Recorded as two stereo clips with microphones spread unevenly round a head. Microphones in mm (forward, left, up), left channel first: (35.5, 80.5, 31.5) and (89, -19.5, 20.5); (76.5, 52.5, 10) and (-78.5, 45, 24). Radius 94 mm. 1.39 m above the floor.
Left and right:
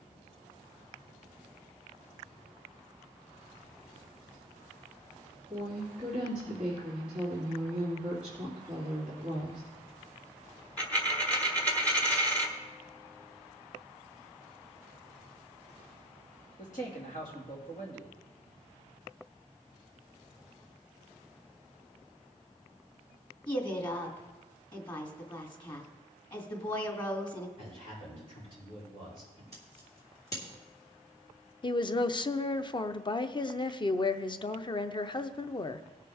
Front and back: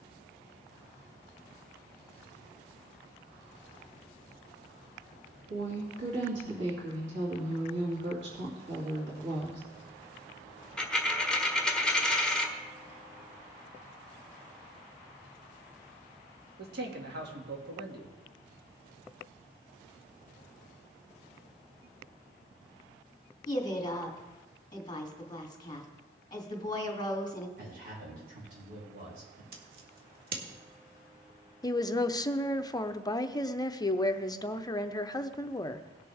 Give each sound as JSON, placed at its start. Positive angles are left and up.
{"t": 5.5, "sound": "a woman speaking", "azimuth_deg": -145, "distance_m": 2.5}
{"t": 10.8, "sound": "a dropped coin", "azimuth_deg": 95, "distance_m": 1.1}
{"t": 16.6, "sound": "a man speaking", "azimuth_deg": 170, "distance_m": 2.0}
{"t": 23.5, "sound": "a woman speaking", "azimuth_deg": 70, "distance_m": 2.5}
{"t": 27.6, "sound": "a man speaking", "azimuth_deg": 165, "distance_m": 6.0}
{"t": 29.5, "sound": "scissors", "azimuth_deg": -175, "distance_m": 1.7}
{"t": 31.6, "sound": "a woman speaking", "azimuth_deg": 65, "distance_m": 0.8}